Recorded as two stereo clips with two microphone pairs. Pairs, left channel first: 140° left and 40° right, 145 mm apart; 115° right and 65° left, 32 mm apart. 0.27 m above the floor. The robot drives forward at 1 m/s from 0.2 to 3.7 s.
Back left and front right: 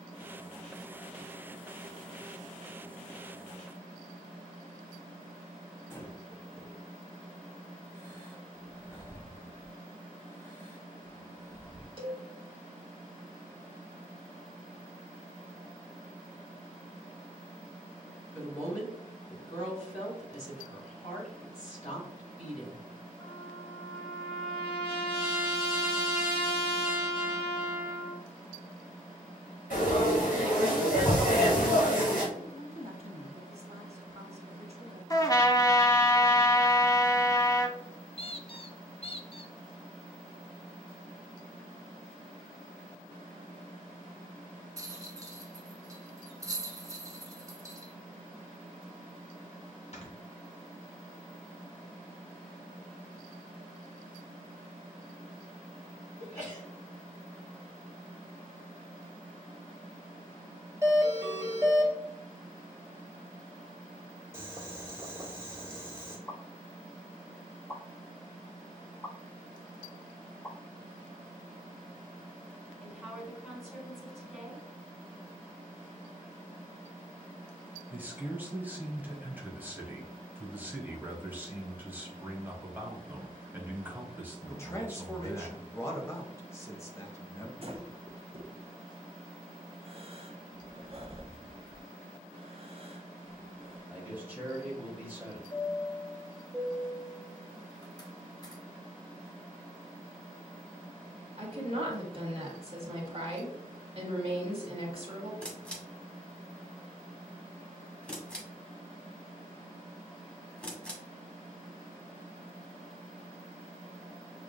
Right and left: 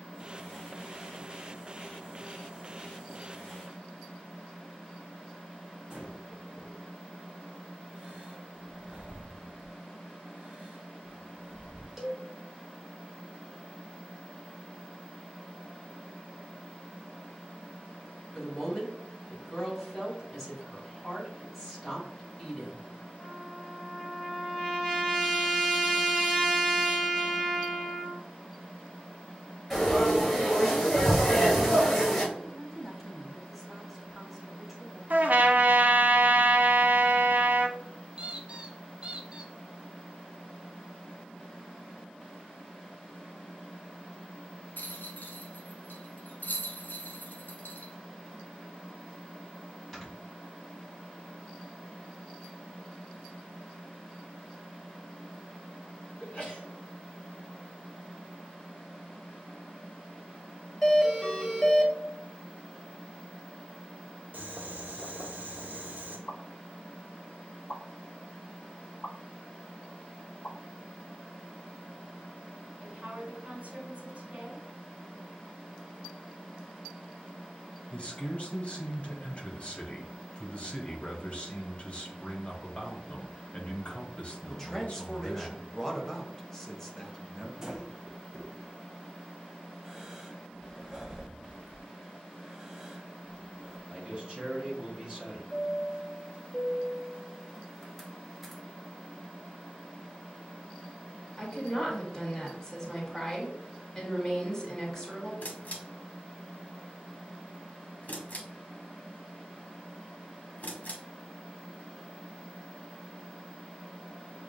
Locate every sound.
5.9 s breathing: 85° left, 1.5 m
12.0 s a cowbell: 15° right, 1.0 m
18.3 s a woman speaking: 165° left, 2.5 m
23.2 s a trumpet: 170° left, 2 m
29.7 s frying: 165° left, 2.5 m
32.4 s a woman speaking: 20° right, 1.7 m
35.1 s a trumpet: 80° left, 0.7 m
38.2 s a squeak: 115° left, 0.5 m
44.8 s a rattle: 105° right, 0.6 m
49.9 s snoring: 165° left, 1.4 m
56.2 s a sneeze: 160° right, 2.5 m
60.8 s a doorbell: 40° right, 1.5 m
64.3 s boiling: 35° left, 1.2 m
66.3 s a pop: 145° right, 0.6 m
72.8 s a woman speaking: 45° left, 2 m
77.9 s a man speaking: 105° right, 1.2 m
84.5 s a man speaking: 175° right, 1.0 m
87.6 s breathing: 5° right, 0.7 m
93.9 s a man speaking: 30° left, 1.6 m
95.5 s a chime: 155° left, 0.8 m
101.4 s a woman speaking: 50° right, 1.8 m
105.4 s a camera shutter: 135° right, 1.2 m